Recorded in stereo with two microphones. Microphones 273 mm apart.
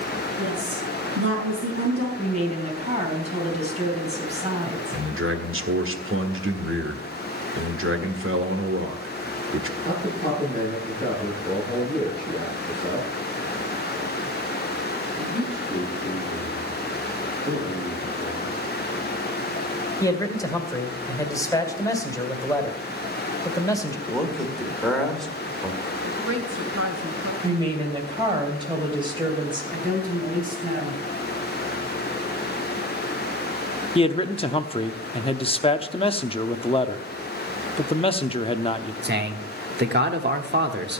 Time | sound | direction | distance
0.4 | a woman speaking | 45° right (ahead or behind) | 5 m
2.2 | a woman speaking | 25° right (ahead or behind) | 5 m
4.9 | a man speaking | 50° right (ahead or behind) | 1.5 m
9.8 | a man speaking | 30° right (ahead or behind) | 9.5 m
15.2 | a man speaking | 20° right (ahead or behind) | 6.5 m
20.0 | a man speaking | 10° left (ahead or behind) | 1.9 m
24.1 | a man speaking | centre (ahead or behind) | 2.5 m
26.0 | a woman speaking | 65° right (ahead or behind) | 2 m
27.4 | a woman speaking | 15° right (ahead or behind) | 3.5 m
29.7 | a man speaking | 30° right (ahead or behind) | 4 m
34.0 | a man speaking | 20° left (ahead or behind) | 0.7 m
39.0 | a man speaking | 40° right (ahead or behind) | 1.2 m